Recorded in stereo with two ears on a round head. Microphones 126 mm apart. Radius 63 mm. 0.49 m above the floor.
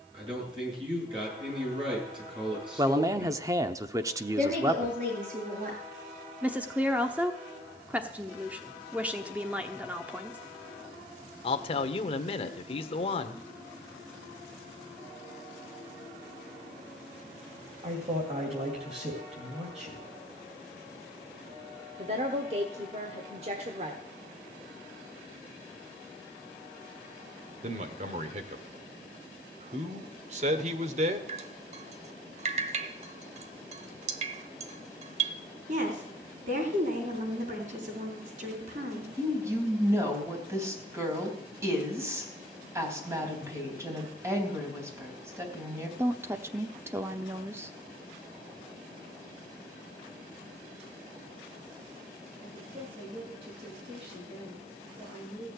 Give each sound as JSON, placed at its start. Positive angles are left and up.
{"t": 0.1, "sound": "a man speaking", "side_deg": -35, "distance_m": 7.5}
{"t": 2.8, "sound": "a man speaking", "side_deg": -25, "distance_m": 0.7}
{"t": 4.4, "sound": "a woman speaking", "side_deg": -60, "distance_m": 9.0}
{"t": 6.4, "sound": "a woman speaking", "side_deg": -10, "distance_m": 0.9}
{"t": 11.4, "sound": "a man speaking", "side_deg": 40, "distance_m": 1.2}
{"t": 17.8, "sound": "a man speaking", "side_deg": -45, "distance_m": 2.5}
{"t": 22.0, "sound": "a woman speaking", "side_deg": -45, "distance_m": 1.2}
{"t": 27.6, "sound": "a man speaking", "side_deg": -50, "distance_m": 1.5}
{"t": 31.3, "sound": "dripping", "side_deg": -50, "distance_m": 1.1}
{"t": 35.7, "sound": "a woman speaking", "side_deg": -55, "distance_m": 4.0}
{"t": 39.2, "sound": "a woman speaking", "side_deg": -20, "distance_m": 3.5}
{"t": 46.0, "sound": "a woman speaking", "side_deg": -20, "distance_m": 0.8}
{"t": 52.4, "sound": "a woman speaking", "side_deg": -45, "distance_m": 9.5}